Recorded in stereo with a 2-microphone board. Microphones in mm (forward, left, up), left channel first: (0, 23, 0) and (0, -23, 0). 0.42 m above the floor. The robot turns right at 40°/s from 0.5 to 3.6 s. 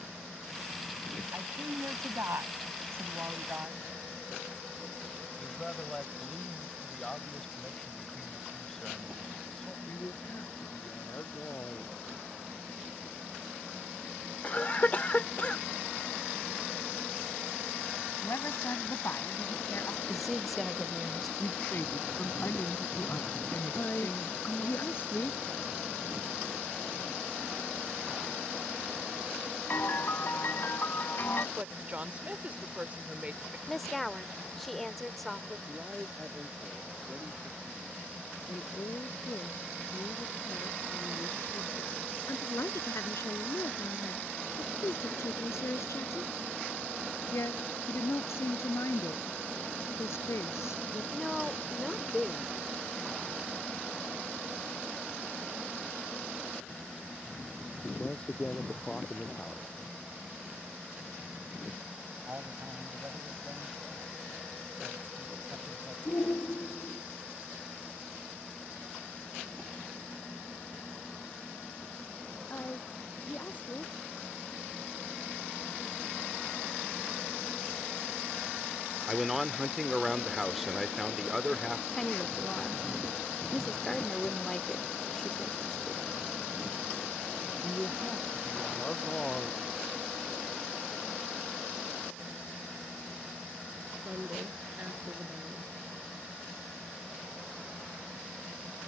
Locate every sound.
1.3 s a woman speaking: 130° right; by 3.8 s 40° right
5.4 s a man speaking: 10° left (ahead or behind)
9.9 s a man speaking: 50° left (ahead or behind)
14.4 s a cough: 30° left (ahead or behind)
18.2 s a woman speaking: 65° left (ahead or behind)
20.1 s a woman speaking: centre (ahead or behind)
21.4 s a woman speaking: 50° left (ahead or behind)
23.8 s a woman speaking: 50° left (ahead or behind)
29.7 s a piano: 50° left (ahead or behind)
31.6 s a woman speaking: 30° right (ahead or behind)
33.7 s a woman speaking: 5° left (ahead or behind)
35.7 s a man speaking: 15° right (ahead or behind)
38.5 s a woman speaking: 65° left (ahead or behind)
42.3 s a woman speaking: 75° left (ahead or behind)
47.3 s a woman speaking: 70° left (ahead or behind)
51.1 s a woman speaking: centre (ahead or behind)
57.8 s a man speaking: 20° left (ahead or behind)
62.3 s a man speaking: 45° right (ahead or behind)
66.0 s a shout: 55° left (ahead or behind)
72.5 s a woman speaking: 40° left (ahead or behind)
79.1 s a man speaking: 5° right (ahead or behind)
81.9 s a woman speaking: 10° left (ahead or behind)
87.6 s a man speaking: 15° left (ahead or behind)
94.0 s a woman speaking: 35° right (ahead or behind)